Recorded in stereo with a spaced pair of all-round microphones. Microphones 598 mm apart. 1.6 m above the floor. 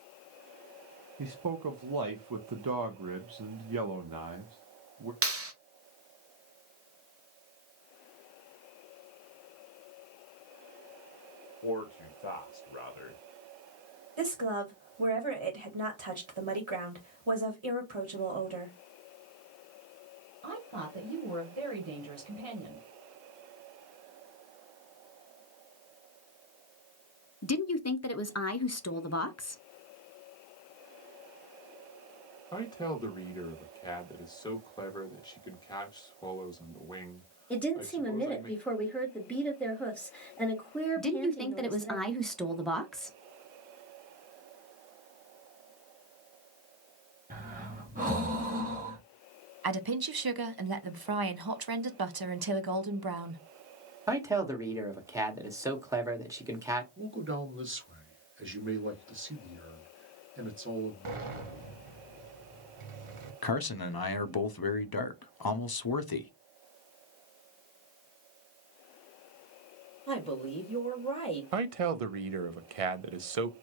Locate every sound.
1.2 s a man speaking: 40° right (ahead or behind), 0.6 m
5.2 s a clap: 25° right (ahead or behind), 1.0 m
11.6 s a man speaking: 55° left (ahead or behind), 0.8 m
14.2 s a woman speaking: 55° right (ahead or behind), 1.2 m
20.4 s a woman speaking: 55° right (ahead or behind), 1.2 m
27.4 s a woman speaking: 30° left (ahead or behind), 0.6 m
32.5 s a man speaking: 5° left (ahead or behind), 1.3 m
37.5 s a woman speaking: centre (ahead or behind), 1.9 m
41.0 s a woman speaking: centre (ahead or behind), 1.0 m
47.3 s breathing: 15° right (ahead or behind), 1.4 m
49.6 s a woman speaking: 40° right (ahead or behind), 0.7 m
54.1 s a man speaking: 5° right (ahead or behind), 1.2 m
57.0 s a man speaking: 20° right (ahead or behind), 1.2 m
61.0 s a sliding door: 60° right (ahead or behind), 0.7 m
63.4 s a man speaking: 40° left (ahead or behind), 0.5 m
70.1 s a woman speaking: 10° left (ahead or behind), 1.8 m
71.5 s a man speaking: 75° right (ahead or behind), 0.7 m